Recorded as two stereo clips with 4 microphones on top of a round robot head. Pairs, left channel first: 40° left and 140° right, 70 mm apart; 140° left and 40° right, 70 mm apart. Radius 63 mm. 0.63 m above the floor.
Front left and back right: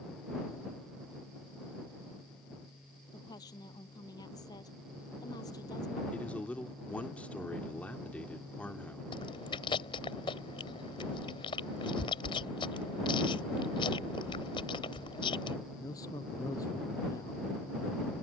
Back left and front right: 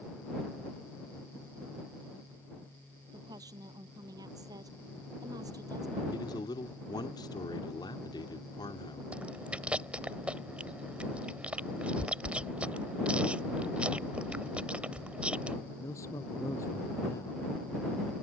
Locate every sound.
3.1 s a woman speaking: straight ahead
6.1 s a man speaking: 115° left
9.1 s chewing: 35° left
15.8 s a man speaking: 85° left